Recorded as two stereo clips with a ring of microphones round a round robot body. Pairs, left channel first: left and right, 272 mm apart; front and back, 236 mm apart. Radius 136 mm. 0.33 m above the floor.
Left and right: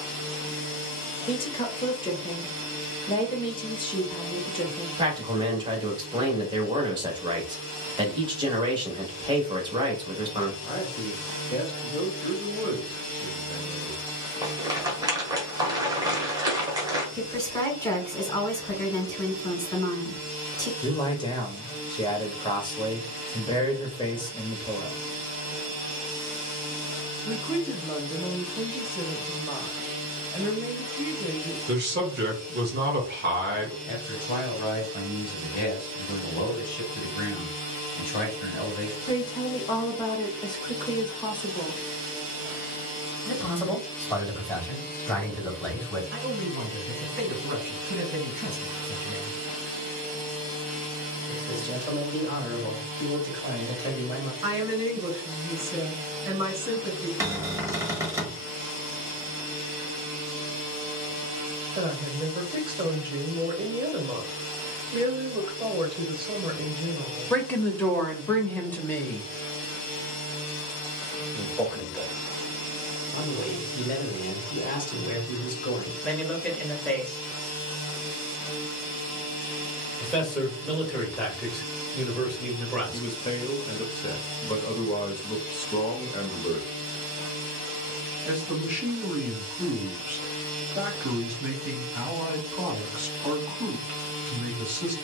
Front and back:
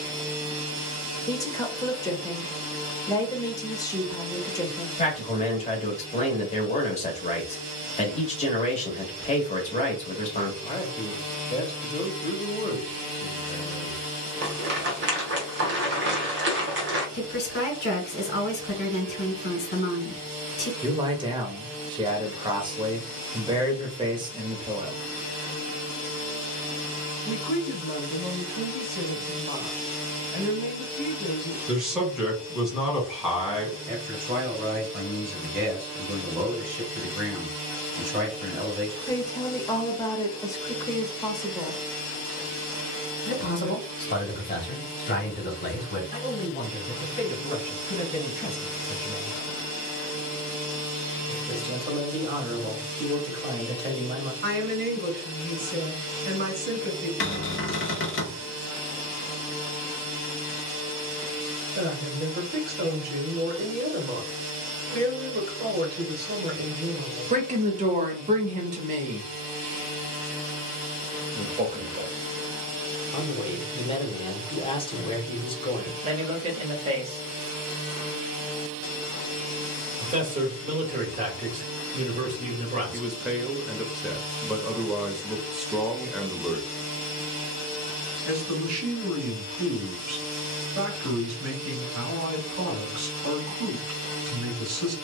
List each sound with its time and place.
1.3 s a woman speaking: 50° left, 0.8 m
5.0 s a man speaking: 30° right, 1.2 m
10.6 s a man speaking: 40° left, 0.9 m
14.4 s a rattle: 160° right, 1.0 m
17.1 s a woman speaking: 20° left, 2.0 m
20.8 s a man speaking: 140° left, 0.9 m
27.2 s a woman speaking: straight ahead, 1.1 m
31.7 s a man speaking: 95° right, 1.4 m
33.9 s a man speaking: 140° left, 2 m
39.0 s a woman speaking: 50° left, 0.9 m
43.2 s a man speaking: 10° left, 1.9 m
46.1 s a man speaking: 50° right, 2.0 m
51.3 s a man speaking: 135° left, 1.7 m
54.4 s a woman speaking: 165° right, 1.8 m
57.2 s a cupboard door: 15° right, 0.8 m
61.8 s a woman speaking: 155° right, 1.0 m
67.3 s a woman speaking: 170° left, 0.9 m
71.3 s a man speaking: 175° left, 0.9 m
73.1 s a man speaking: 55° left, 1.1 m
76.0 s a man speaking: 170° left, 1.0 m
80.0 s a man speaking: 175° left, 1.4 m
82.9 s a man speaking: 95° left, 0.8 m
88.2 s a man speaking: 170° right, 1.6 m